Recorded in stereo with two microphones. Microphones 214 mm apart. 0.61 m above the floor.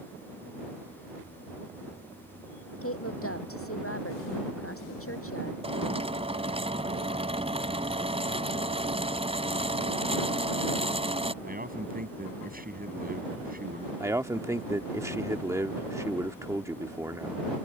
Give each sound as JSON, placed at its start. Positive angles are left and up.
{"t": 2.8, "sound": "a woman speaking", "side_deg": 80}
{"t": 5.6, "sound": "a drill", "side_deg": -25}
{"t": 11.4, "sound": "a man speaking", "side_deg": -40}
{"t": 14.0, "sound": "a man speaking", "side_deg": -15}